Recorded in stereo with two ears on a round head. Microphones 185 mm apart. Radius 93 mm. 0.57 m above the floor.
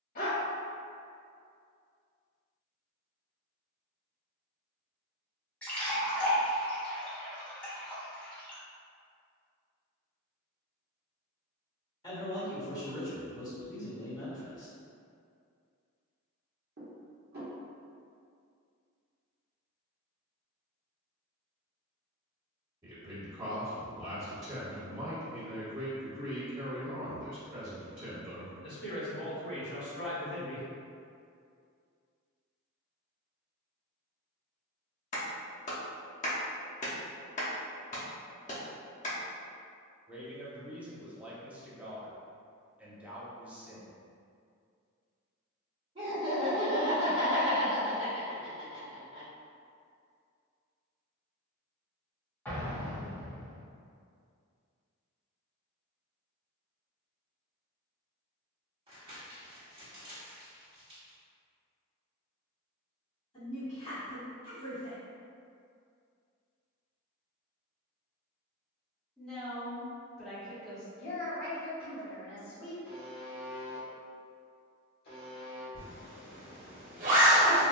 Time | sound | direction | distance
0.1 | a dog barking | 45° left (ahead or behind) | 1.1 m
5.6 | a splash | 5° left (ahead or behind) | 0.7 m
12.0 | a man speaking | 20° left (ahead or behind) | 1.5 m
16.8 | dishes clattering | 50° right (ahead or behind) | 1.0 m
22.8 | a man speaking | 20° right (ahead or behind) | 1.5 m
28.6 | a man speaking | 55° left (ahead or behind) | 1.9 m
35.1 | a clap | 35° left (ahead or behind) | 0.6 m
40.1 | a man speaking | 5° right (ahead or behind) | 0.7 m
46.0 | laughter | 25° right (ahead or behind) | 1.5 m
52.5 | an explosion | 10° left (ahead or behind) | 0.9 m
58.9 | crumpling | 25° right (ahead or behind) | 1.4 m
63.3 | a woman speaking | 30° left (ahead or behind) | 1.7 m
69.2 | a woman speaking | centre (ahead or behind) | 1.3 m
71.0 | a woman speaking | 50° left (ahead or behind) | 1.8 m
72.8 | a buzzer | 50° left (ahead or behind) | 1.0 m
75.8 | a zipper | 45° right (ahead or behind) | 1.1 m